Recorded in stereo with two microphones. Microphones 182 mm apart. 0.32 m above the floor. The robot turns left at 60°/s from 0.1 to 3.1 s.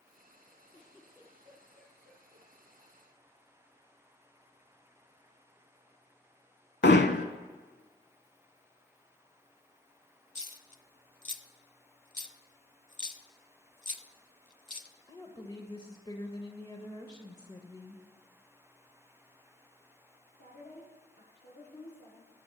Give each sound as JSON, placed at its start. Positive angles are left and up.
{"t": 0.7, "sound": "a giggle", "side_deg": 15, "distance_m": 4.0}
{"t": 6.8, "sound": "hammering", "side_deg": 75, "distance_m": 0.7}
{"t": 10.3, "sound": "a dropped coin", "side_deg": 45, "distance_m": 0.6}
{"t": 15.1, "sound": "a woman speaking", "side_deg": 25, "distance_m": 1.4}
{"t": 20.4, "sound": "a woman speaking", "side_deg": 65, "distance_m": 7.0}